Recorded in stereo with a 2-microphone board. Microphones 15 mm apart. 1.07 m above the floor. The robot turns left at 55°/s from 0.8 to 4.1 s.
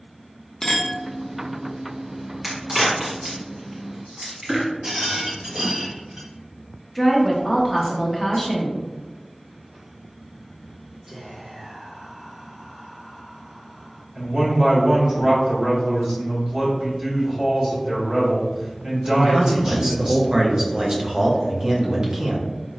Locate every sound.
0.6 s a clink: 55° left (ahead or behind), 0.6 m; by 1.0 s 50° left (ahead or behind), 0.6 m
2.4 s a crack: 20° right (ahead or behind), 1.7 m; by 4.6 s 65° right (ahead or behind), 1.7 m
4.8 s a rattle: 55° right (ahead or behind), 1.3 m
7.0 s a woman speaking: centre (ahead or behind), 0.6 m
11.1 s whispering: 65° right (ahead or behind), 1.3 m
14.1 s a man speaking: 65° right (ahead or behind), 1.6 m
19.1 s a man speaking: 50° right (ahead or behind), 0.6 m